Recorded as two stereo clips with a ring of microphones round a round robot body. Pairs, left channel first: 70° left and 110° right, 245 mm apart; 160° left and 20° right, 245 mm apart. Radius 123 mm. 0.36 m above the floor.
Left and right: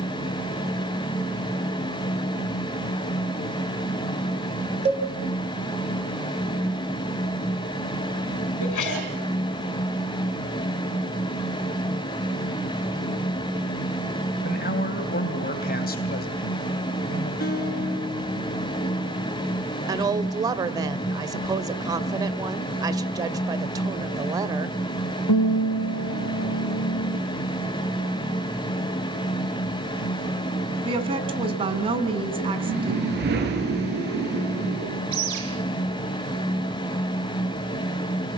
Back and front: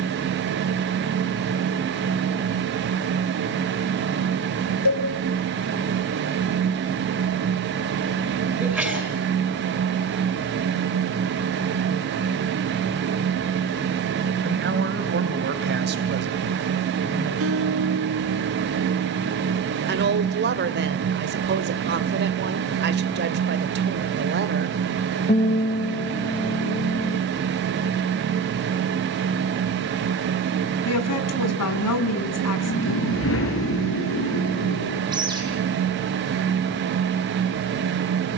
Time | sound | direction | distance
4.8 | a cowbell | straight behind | 5 m
8.6 | a sneeze | 65° left | 6.5 m
14.4 | a man speaking | 20° left | 3 m
17.4 | a guitar | 15° left | 3.5 m
19.9 | a woman speaking | 45° right | 1.4 m
25.3 | a guitar | 95° left | 2.5 m
30.9 | a woman speaking | straight behind | 3 m
32.6 | a whoosh | 165° right | 5 m
35.1 | a bird | 95° right | 6 m